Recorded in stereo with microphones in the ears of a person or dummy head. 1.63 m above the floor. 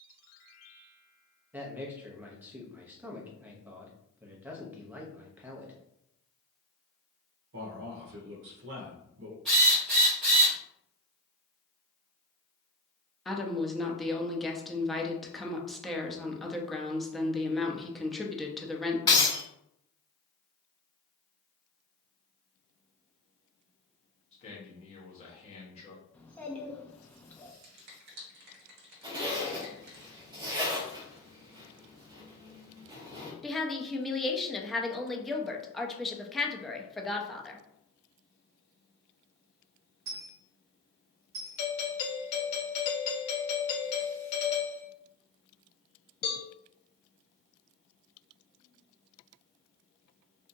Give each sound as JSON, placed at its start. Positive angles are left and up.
{"t": 1.5, "sound": "a man speaking", "side_deg": -10, "distance_m": 0.8}
{"t": 7.5, "sound": "a man speaking", "side_deg": -55, "distance_m": 0.9}
{"t": 9.4, "sound": "a drill", "side_deg": 0, "distance_m": 0.9}
{"t": 13.2, "sound": "a woman speaking", "side_deg": 0, "distance_m": 0.6}
{"t": 19.1, "sound": "breaking glass", "side_deg": 25, "distance_m": 1.6}
{"t": 24.3, "sound": "a man speaking", "side_deg": 35, "distance_m": 1.2}
{"t": 26.1, "sound": "a child speaking", "side_deg": 10, "distance_m": 0.7}
{"t": 27.6, "sound": "a finger snap", "side_deg": -55, "distance_m": 1.1}
{"t": 29.0, "sound": "a zipper", "side_deg": -25, "distance_m": 1.0}
{"t": 33.4, "sound": "a woman speaking", "side_deg": 0, "distance_m": 0.5}
{"t": 40.0, "sound": "a dropped coin", "side_deg": -20, "distance_m": 1.0}
{"t": 41.6, "sound": "a doorbell", "side_deg": 65, "distance_m": 1.2}
{"t": 46.2, "sound": "a cowbell", "side_deg": 40, "distance_m": 0.6}